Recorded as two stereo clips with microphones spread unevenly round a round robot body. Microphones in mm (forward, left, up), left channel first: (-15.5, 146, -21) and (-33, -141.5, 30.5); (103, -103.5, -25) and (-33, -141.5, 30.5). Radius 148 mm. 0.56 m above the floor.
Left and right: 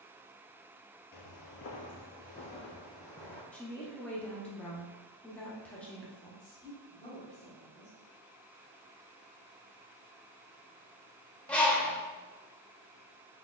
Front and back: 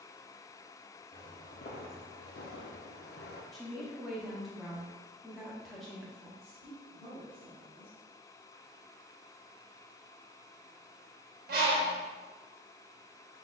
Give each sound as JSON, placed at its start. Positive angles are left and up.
{"t": 1.1, "sound": "footsteps", "azimuth_deg": 90, "distance_m": 0.6}
{"t": 3.5, "sound": "a woman speaking", "azimuth_deg": 35, "distance_m": 0.7}
{"t": 6.4, "sound": "a woman speaking", "azimuth_deg": 165, "distance_m": 1.8}
{"t": 11.5, "sound": "a bird", "azimuth_deg": 175, "distance_m": 0.5}